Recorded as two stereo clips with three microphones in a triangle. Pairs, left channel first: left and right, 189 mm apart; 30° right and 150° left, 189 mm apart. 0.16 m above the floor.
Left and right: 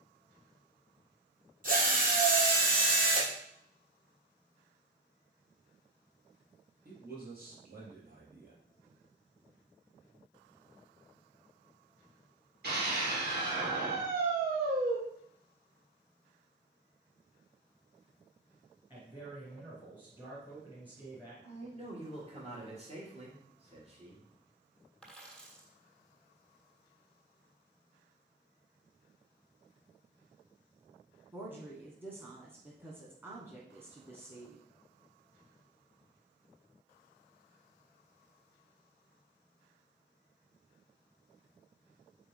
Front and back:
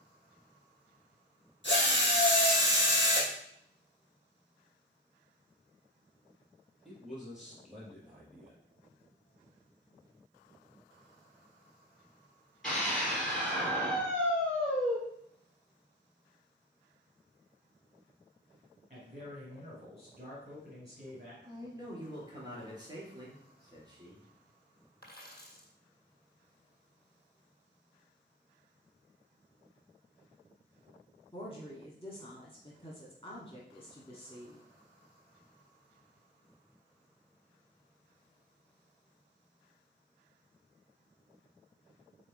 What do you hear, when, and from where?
1.6 s a drill: 45° right, 2 m
6.8 s a man speaking: 125° right, 3.5 m
12.6 s a scream: 120° right, 4 m
18.9 s a man speaking: 170° right, 3 m
21.4 s a man speaking: 145° right, 3.5 m
25.0 s a dropped coin: 5° left, 1.5 m
31.3 s a woman speaking: 20° right, 1.1 m